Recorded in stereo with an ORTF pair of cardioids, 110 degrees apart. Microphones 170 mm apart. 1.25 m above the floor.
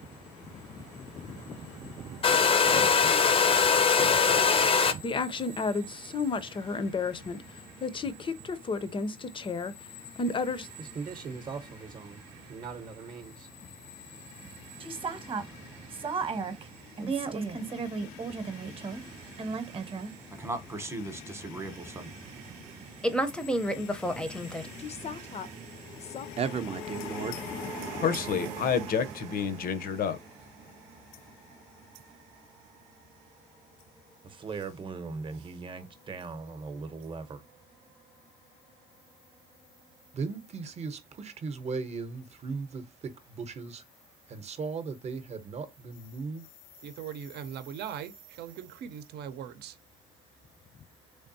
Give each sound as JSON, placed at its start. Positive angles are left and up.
{"t": 2.2, "sound": "a hair dryer", "azimuth_deg": 30, "distance_m": 0.5}
{"t": 5.0, "sound": "a woman speaking", "azimuth_deg": 30, "distance_m": 0.5}
{"t": 10.8, "sound": "a man speaking", "azimuth_deg": -35, "distance_m": 0.8}
{"t": 14.8, "sound": "a woman speaking", "azimuth_deg": -30, "distance_m": 1.0}
{"t": 17.0, "sound": "a woman speaking", "azimuth_deg": -30, "distance_m": 0.9}
{"t": 20.3, "sound": "a man speaking", "azimuth_deg": -15, "distance_m": 0.9}
{"t": 23.0, "sound": "a woman speaking", "azimuth_deg": 5, "distance_m": 0.6}
{"t": 24.8, "sound": "a woman speaking", "azimuth_deg": 40, "distance_m": 0.5}
{"t": 26.4, "sound": "a man speaking", "azimuth_deg": -35, "distance_m": 0.6}
{"t": 28.0, "sound": "a man speaking", "azimuth_deg": 60, "distance_m": 0.7}
{"t": 34.2, "sound": "a man speaking", "azimuth_deg": -30, "distance_m": 0.8}
{"t": 40.1, "sound": "a man speaking", "azimuth_deg": -40, "distance_m": 0.8}
{"t": 46.8, "sound": "a man speaking", "azimuth_deg": -70, "distance_m": 0.7}